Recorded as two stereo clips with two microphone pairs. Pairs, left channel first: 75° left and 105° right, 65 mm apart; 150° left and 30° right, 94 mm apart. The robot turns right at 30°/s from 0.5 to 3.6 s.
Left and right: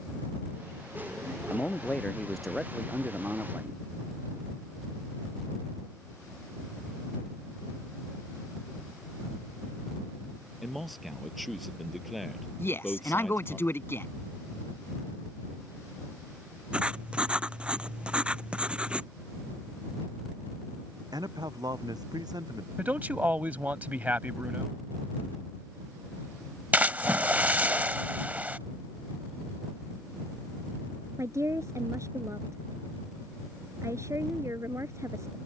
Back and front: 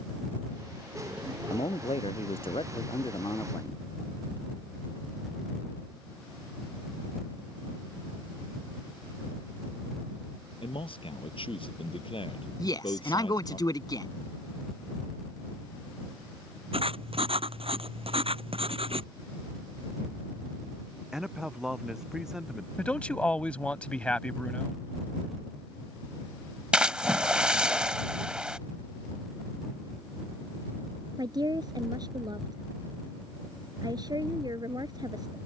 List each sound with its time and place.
1.5 s a man speaking: 135° left; by 3.8 s 160° right
10.6 s a man speaking: 165° left
12.6 s a man speaking: 120° left
16.7 s writing: 30° right
21.1 s a man speaking: 115° right
22.8 s a man speaking: 145° right
26.7 s a splash: 100° right
31.2 s a woman speaking: 70° right